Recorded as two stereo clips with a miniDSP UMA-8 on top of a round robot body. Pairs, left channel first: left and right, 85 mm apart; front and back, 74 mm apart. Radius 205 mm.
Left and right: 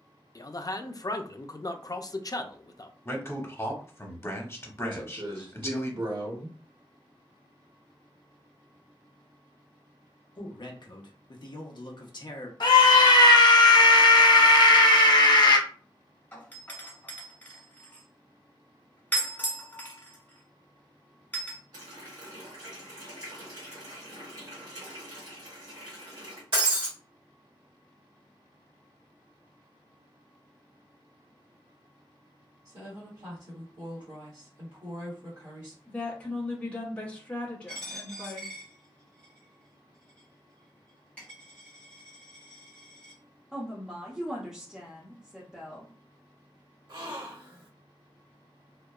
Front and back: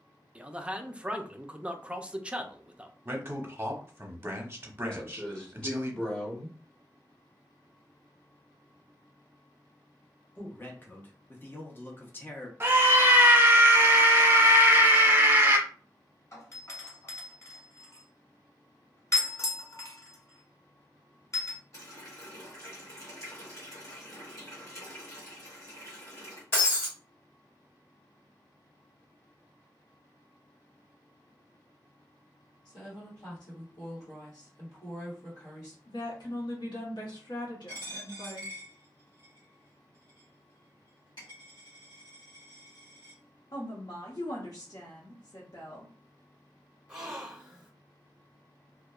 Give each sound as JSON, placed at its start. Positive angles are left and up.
{"t": 0.3, "sound": "a man speaking", "azimuth_deg": 110, "distance_m": 0.5}
{"t": 3.0, "sound": "a man speaking", "azimuth_deg": 135, "distance_m": 0.9}
{"t": 4.9, "sound": "a man speaking", "azimuth_deg": -75, "distance_m": 1.4}
{"t": 10.3, "sound": "a man speaking", "azimuth_deg": 60, "distance_m": 0.7}
{"t": 12.6, "sound": "a scream", "azimuth_deg": 120, "distance_m": 0.8}
{"t": 16.3, "sound": "a doorbell", "azimuth_deg": 25, "distance_m": 1.5}
{"t": 21.7, "sound": "a running tap", "azimuth_deg": -45, "distance_m": 1.1}
{"t": 26.5, "sound": "breaking glass", "azimuth_deg": -60, "distance_m": 1.6}
{"t": 32.6, "sound": "a woman speaking", "azimuth_deg": -45, "distance_m": 1.1}
{"t": 35.9, "sound": "a woman speaking", "azimuth_deg": 15, "distance_m": 0.9}
{"t": 37.7, "sound": "a dropped coin", "azimuth_deg": 15, "distance_m": 1.0}
{"t": 43.5, "sound": "a woman speaking", "azimuth_deg": -10, "distance_m": 0.9}
{"t": 46.9, "sound": "a gasp", "azimuth_deg": -105, "distance_m": 1.4}